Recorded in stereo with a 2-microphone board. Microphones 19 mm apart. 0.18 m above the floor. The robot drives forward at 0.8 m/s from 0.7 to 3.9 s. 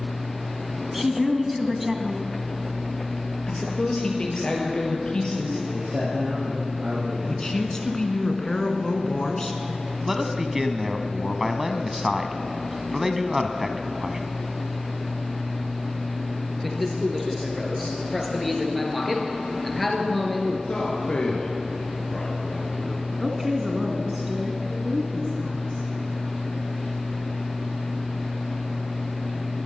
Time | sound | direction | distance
0.9 | a woman speaking | 15° right (ahead or behind) | 1.2 m
3.5 | a woman speaking | 50° left (ahead or behind) | 3 m
5.7 | a man speaking | 75° right (ahead or behind) | 5 m
7.3 | a man speaking | 30° left (ahead or behind) | 2 m
10.1 | a man speaking | 20° right (ahead or behind) | 1.2 m
16.6 | a man speaking | centre (ahead or behind) | 3.5 m
20.7 | a man speaking | 60° left (ahead or behind) | 3 m
23.1 | a woman speaking | 15° right (ahead or behind) | 1.8 m